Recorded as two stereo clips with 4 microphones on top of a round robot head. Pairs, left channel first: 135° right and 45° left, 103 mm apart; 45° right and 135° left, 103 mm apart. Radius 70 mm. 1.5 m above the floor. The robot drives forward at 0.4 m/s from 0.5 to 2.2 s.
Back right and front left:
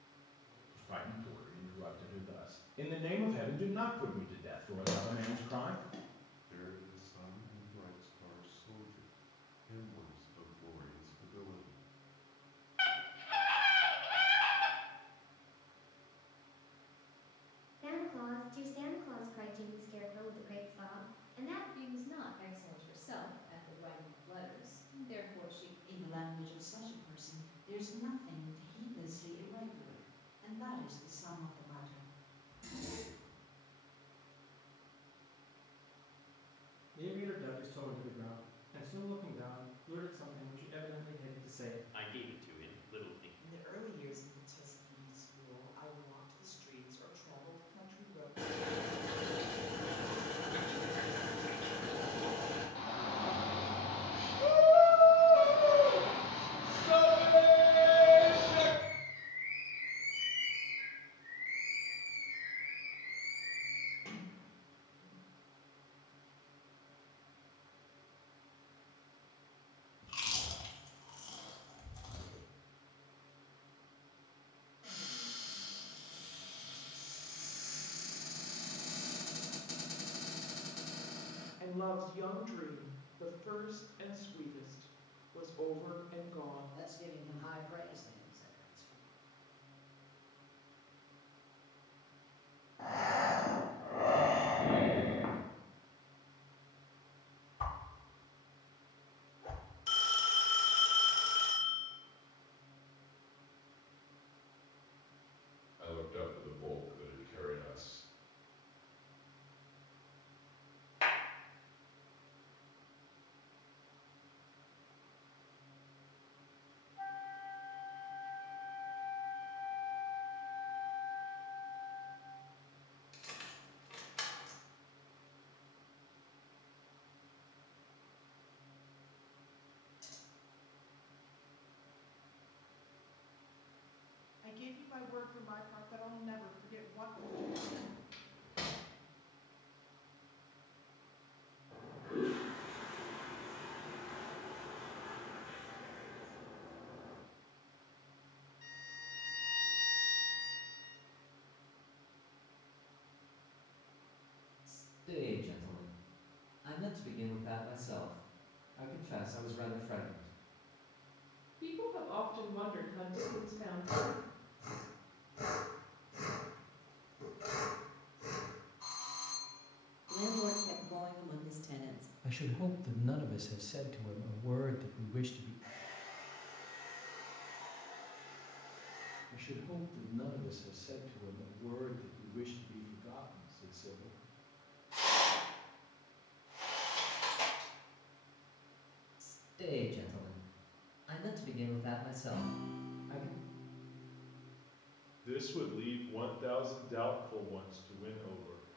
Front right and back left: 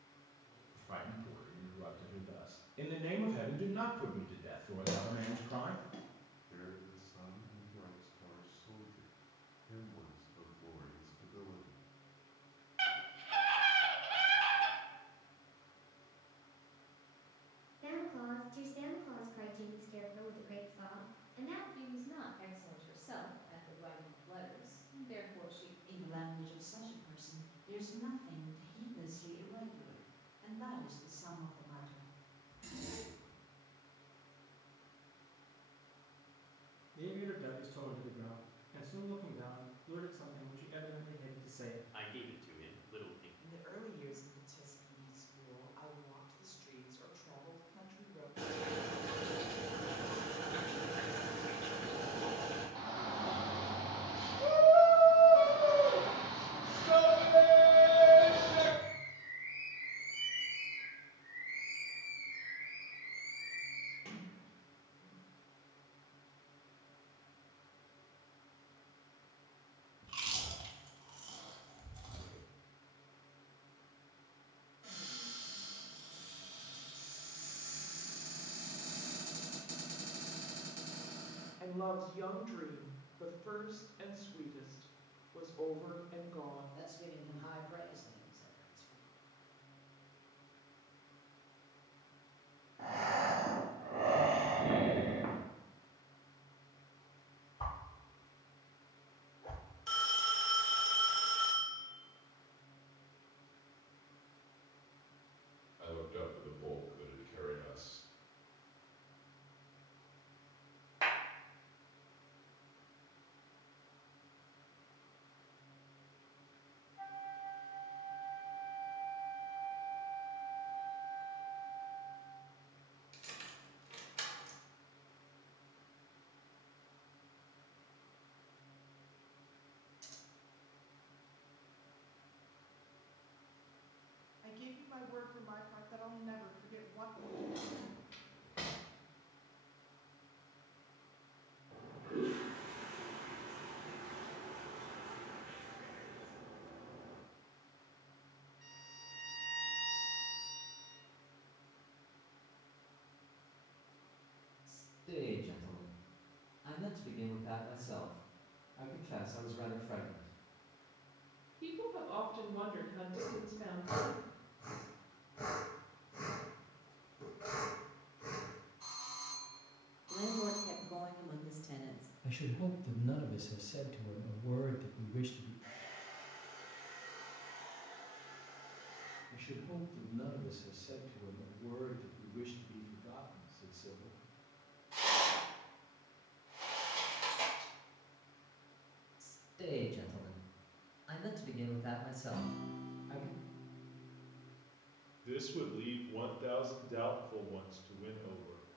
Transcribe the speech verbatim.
frightened porter interrupted her thus. In the name of heaven, do not put me to death for another man's crime. There is a son who drives cars soldiers, handlers of glorious ability. Santa Claus, dear Santa Claus, cried Jake the Scarecrow with a great sob. And that she was not excellent herself at the writing of letters, and therefore she... In the language of such a person, there's nothing heedlessly irregular, and that is the sum of the matter. The aviator dug his toe into the ground, and soon looking down, blurted something which he evidently hated to say. I gave it to him, little thinking. In the early years of the Tuskegee School, I would walk the streets or travel the country roads. And love's young dream, the first and sweetest, was over and gone. That's giving him high praise then, said Ransford. I looked up at the bulk that had carried us. I give you my word for my part that I'll never forget what... Stay, gentlemen. I meant to begin with that myself. I confess I was rather frightened. People have often wondered how Dickens found... The landlord kept going among his tenants. I should hope that none of us has said to him a word that we wish to be... I should hope that none of us has said to him a word that we wish to be forgotten, said Sybil. Stay, gentlemen. I meant to begin with that myself. I can... This would leave one thousand doubtful ones to win over.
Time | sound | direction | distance
0.8 | a man speaking | 75° left | 1.4 m
4.9 | a splash | 40° right | 0.7 m
6.5 | a man speaking | 110° right | 0.7 m
12.8 | a scream | 150° left | 0.9 m
17.8 | a woman speaking | 145° left | 1.8 m
21.8 | a woman speaking | 130° right | 0.5 m
25.9 | a woman speaking | 170° right | 1.7 m
32.5 | a zipper | 110° left | 1.0 m
37.0 | a man speaking | 105° left | 1.1 m
41.9 | a man speaking | 140° right | 0.7 m
43.4 | a woman speaking | 140° right | 1.2 m
48.4 | boiling | 125° left | 1.9 m
52.8 | a shout | 170° right | 0.9 m
58.8 | a bird | 130° right | 1.6 m
64.0 | a sliding door | 160° left | 1.0 m
70.0 | chewing | straight behind | 0.7 m
74.8 | a cupboard door | 135° left | 1.8 m
81.6 | a woman speaking | 140° right | 0.9 m
86.7 | a man speaking | 175° right | 1.9 m
92.8 | breathing | 165° left | 0.7 m
97.6 | a whoosh | 95° right | 0.5 m
99.9 | a phone ringing | 130° right | 0.6 m
105.8 | a man speaking | 155° left | 2 m
111.0 | a clap | 170° right | 1.5 m
117.0 | a flute | 170° left | 2.0 m
123.1 | keys jangling | 135° left | 0.5 m
130.0 | scissors | 160° left | 0.8 m
134.4 | a woman speaking | 175° right | 0.7 m
137.2 | a drawer | 115° right | 0.9 m
141.7 | a toilet flushing | 135° left | 0.5 m
148.6 | a violin | 135° right | 0.6 m
154.7 | a man speaking | 110° right | 1.0 m
161.6 | a woman speaking | 165° left | 0.9 m
163.1 | sawing | 120° right | 0.9 m
168.8 | a doorbell | 160° left | 1.9 m
170.1 | a woman speaking | 130° right | 0.8 m
172.2 | a man speaking | 50° right | 0.7 m
175.6 | a hair dryer | 160° left | 1.4 m
179.3 | a man speaking | 130° left | 2 m
184.9 | a rattle | 170° left | 2 m
189.2 | a man speaking | 135° right | 1.3 m
192.3 | a guitar | 80° left | 0.6 m
195.2 | a man speaking | 150° left | 0.8 m